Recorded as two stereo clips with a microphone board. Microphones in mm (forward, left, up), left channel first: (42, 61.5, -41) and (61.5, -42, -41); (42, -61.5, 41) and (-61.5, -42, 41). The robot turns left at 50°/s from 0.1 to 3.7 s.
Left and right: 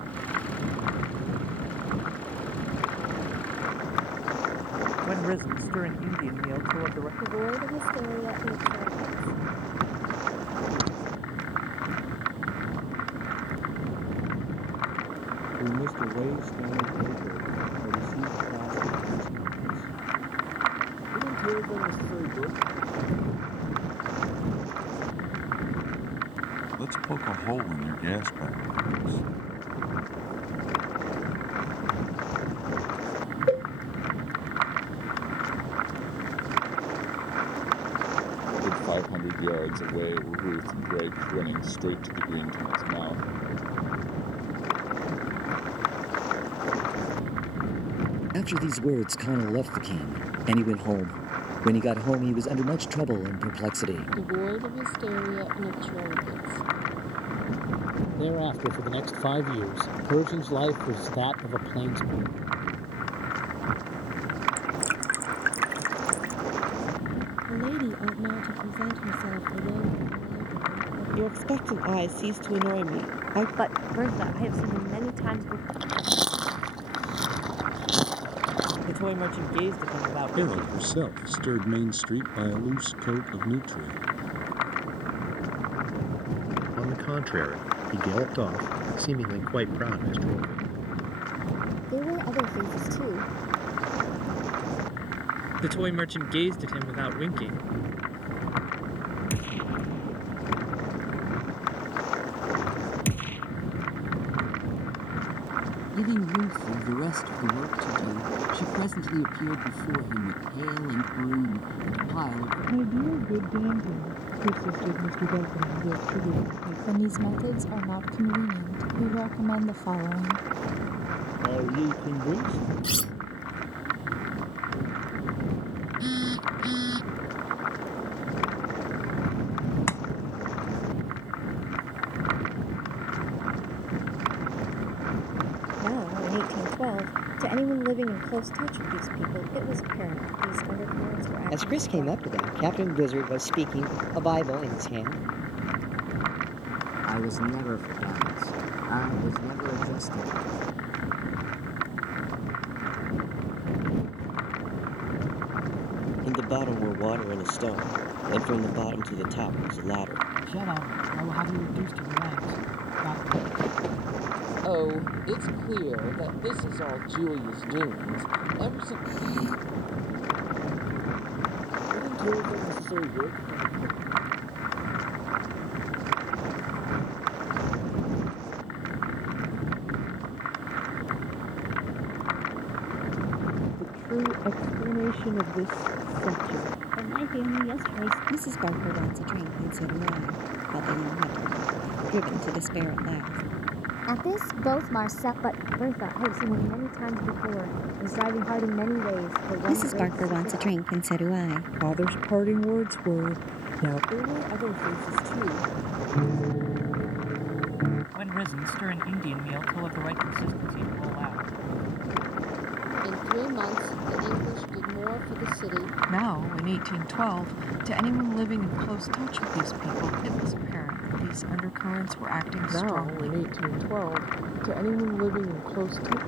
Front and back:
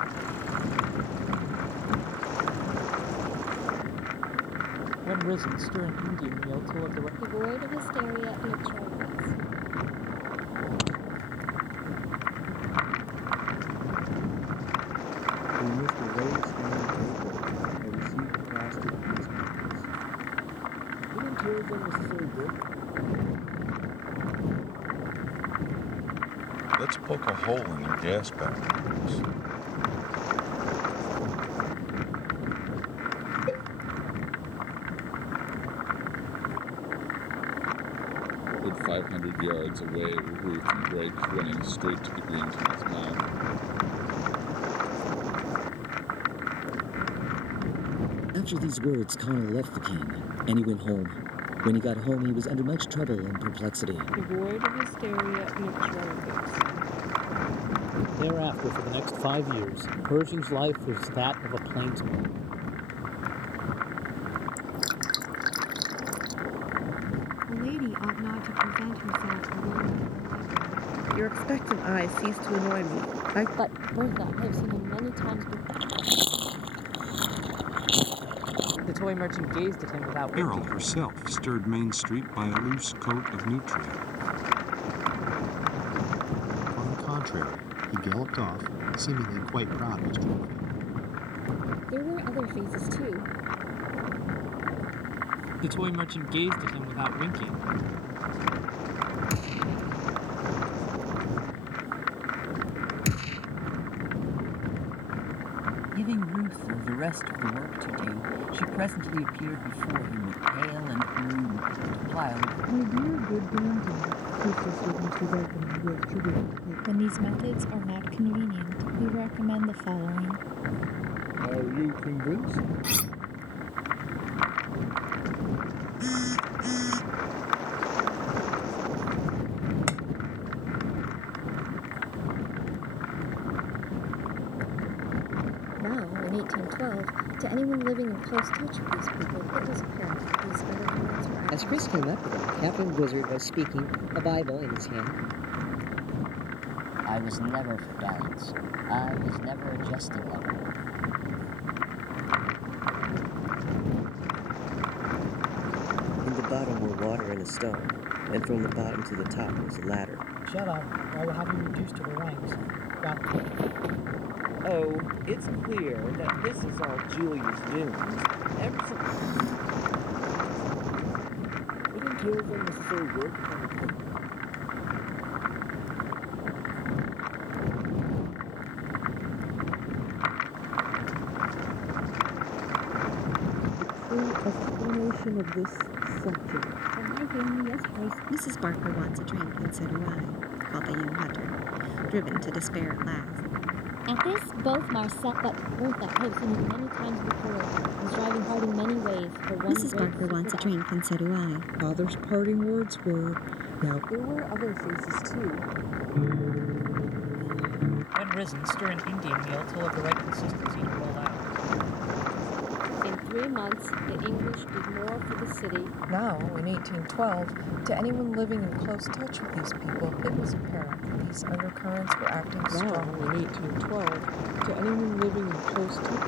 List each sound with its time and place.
5.0 s a man speaking: 155° right
7.2 s a woman speaking: 150° right
10.8 s snoring: 105° right
15.5 s a man speaking: 70° right
21.1 s a man speaking: 175° left
26.8 s a man speaking: 70° left
33.5 s a cowbell: 100° right
38.6 s a man speaking: 150° left
48.3 s a man speaking: 165° right
54.1 s a woman speaking: 115° right
58.2 s a man speaking: 105° left
64.6 s dripping: 150° right
67.5 s a woman speaking: 85° right
71.2 s a woman speaking: 90° right
73.6 s a woman speaking: 160° right
75.7 s chewing: 165° right
78.9 s a woman speaking: 105° right
80.4 s a man speaking: 100° right
86.8 s a man speaking: 155° right
91.9 s a woman speaking: 155° left
95.6 s a woman speaking: 170° right
99.3 s a gunshot: 170° left
106.0 s a woman speaking: 105° left
112.7 s a woman speaking: 70° right
116.9 s a woman speaking: 155° left
121.4 s a man speaking: 100° left
122.8 s cutlery clinking: 95° left
126.0 s a phone buzzing: 130° right
129.9 s chopping: 135° left
135.8 s a woman speaking: 145° right
141.5 s a man speaking: 170° right
147.1 s a man speaking: 150° left
156.2 s a man speaking: 105° left
160.5 s a man speaking: 140° right
163.3 s crumpling: 175° right
164.6 s a woman speaking: 120° right
169.1 s a drawer: 110° left
171.9 s a man speaking: 90° right
183.8 s a woman speaking: 175° right
187.0 s a woman speaking: 170° right
188.3 s a woman speaking: 100° right
194.1 s a woman speaking: 160° left
195.4 s a woman speaking: 165° left
199.7 s a woman speaking: 175° right
201.8 s a woman speaking: 170° left
204.1 s a woman speaking: 75° right
206.2 s a piano: 155° left
208.2 s a man speaking: 70° left
213.0 s a woman speaking: 120° right
216.1 s a woman speaking: 175° left
222.7 s a woman speaking: 155° right